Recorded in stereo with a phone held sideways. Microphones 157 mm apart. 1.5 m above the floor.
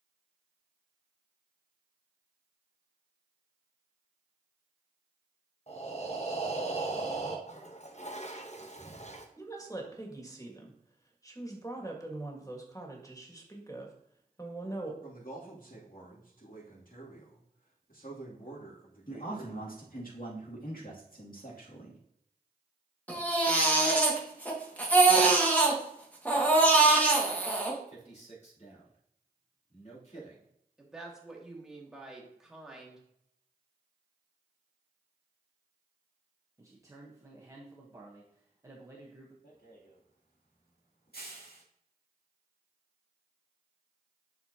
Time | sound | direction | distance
5.7 | breathing | 40° left (ahead or behind) | 1.6 m
7.5 | a toilet flushing | 45° left (ahead or behind) | 1.0 m
9.4 | a woman speaking | 20° left (ahead or behind) | 1.6 m
15.0 | a man speaking | 60° left (ahead or behind) | 3 m
19.1 | a man speaking | 65° left (ahead or behind) | 2.5 m
23.1 | a baby crying | 10° left (ahead or behind) | 1.8 m
27.9 | a man speaking | 45° left (ahead or behind) | 3 m
30.8 | a woman speaking | 5° right (ahead or behind) | 1.9 m
36.6 | a man speaking | 20° right (ahead or behind) | 1.1 m
39.4 | a rattle | 80° left | 2 m